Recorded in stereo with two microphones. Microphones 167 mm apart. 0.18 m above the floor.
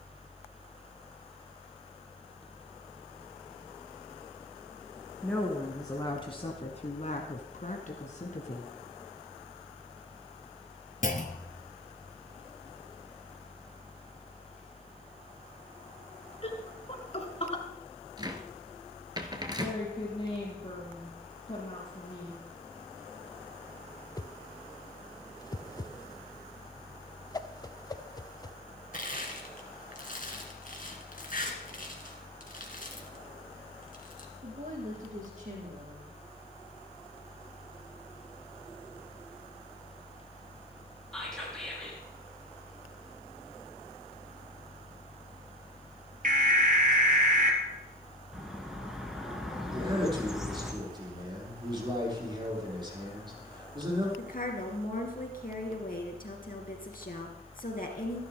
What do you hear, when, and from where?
5.2 s a woman speaking: 10° left (ahead or behind), 1.7 m; by 8.7 s 45° left (ahead or behind), 2.5 m
11.0 s a clunk: 50° left (ahead or behind), 1.2 m
16.4 s laughter: 35° left (ahead or behind), 2.5 m
18.2 s a cupboard door: 25° right (ahead or behind), 1.5 m
19.6 s a woman speaking: 30° left (ahead or behind), 6 m
24.2 s a whoosh: 25° left (ahead or behind), 0.6 m
28.9 s crushing: 55° left (ahead or behind), 2.5 m
34.4 s a woman speaking: 50° right (ahead or behind), 8 m
41.1 s whispering: 5° left (ahead or behind), 7 m
46.2 s an alarm: 55° right (ahead or behind), 3 m
48.3 s a bird: 5° right (ahead or behind), 3 m
49.7 s a man speaking: 25° right (ahead or behind), 7 m
54.2 s a woman speaking: 55° left (ahead or behind), 3 m